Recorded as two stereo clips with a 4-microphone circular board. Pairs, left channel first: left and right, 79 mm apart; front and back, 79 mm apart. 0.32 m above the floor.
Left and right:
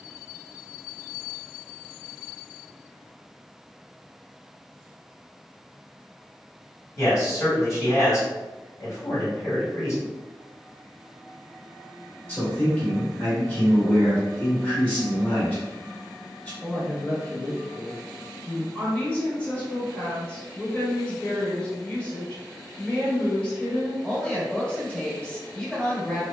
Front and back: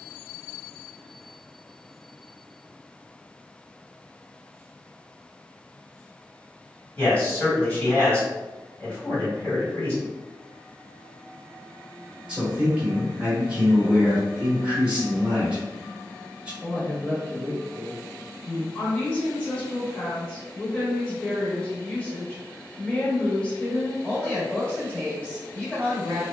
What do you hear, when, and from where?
7.0 s a man speaking: 60° left, 1.8 m
12.3 s a man speaking: 130° left, 1.2 m
16.6 s a man speaking: 25° left, 1.0 m
18.8 s a woman speaking: 50° left, 0.9 m
24.0 s a woman speaking: 40° left, 0.9 m